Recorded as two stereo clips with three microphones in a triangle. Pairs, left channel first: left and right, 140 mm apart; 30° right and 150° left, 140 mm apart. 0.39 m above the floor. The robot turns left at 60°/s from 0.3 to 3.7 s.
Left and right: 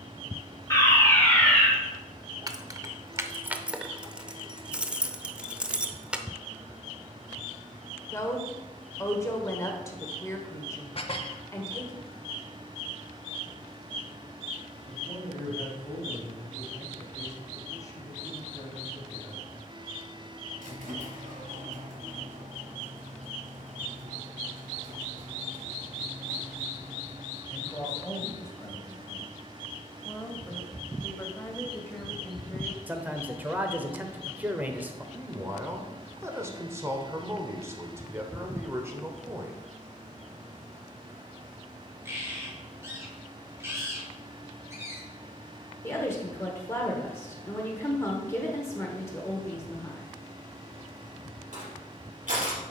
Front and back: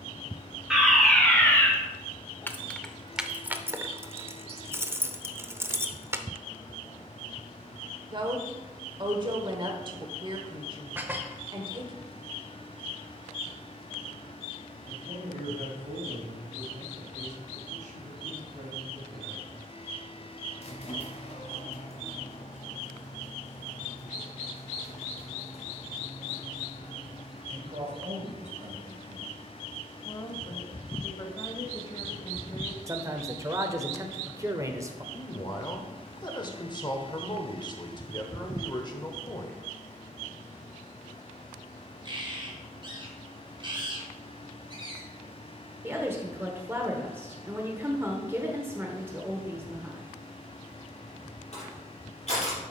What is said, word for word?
So Ojo went up to the queer creature and took it. Sometimes the Toraja's attempt to procure rain is fun. Meanwhile, let us consult harmoniously together on the original point. The others can collect flower dust, and when you come home, give it in smartly to the old bees in the hive.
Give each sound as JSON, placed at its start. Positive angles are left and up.
{"t": 0.7, "sound": "a fire alarm", "azimuth_deg": 70, "distance_m": 1.8}
{"t": 2.5, "sound": "keys jangling", "azimuth_deg": -85, "distance_m": 0.6}
{"t": 8.1, "sound": "a woman speaking", "azimuth_deg": 140, "distance_m": 1.2}
{"t": 10.9, "sound": "dishes clattering", "azimuth_deg": 80, "distance_m": 0.8}
{"t": 14.9, "sound": "a man speaking", "azimuth_deg": 155, "distance_m": 2.5}
{"t": 20.6, "sound": "a squeak", "azimuth_deg": -70, "distance_m": 1.5}
{"t": 27.5, "sound": "a man speaking", "azimuth_deg": 155, "distance_m": 1.7}
{"t": 30.1, "sound": "a woman speaking", "azimuth_deg": 20, "distance_m": 1.4}
{"t": 32.9, "sound": "a man speaking", "azimuth_deg": -160, "distance_m": 0.9}
{"t": 35.1, "sound": "a man speaking", "azimuth_deg": -35, "distance_m": 1.0}
{"t": 42.0, "sound": "a bird", "azimuth_deg": -160, "distance_m": 2.5}
{"t": 45.8, "sound": "a woman speaking", "azimuth_deg": 110, "distance_m": 1.1}
{"t": 51.5, "sound": "crushing", "azimuth_deg": -70, "distance_m": 4.5}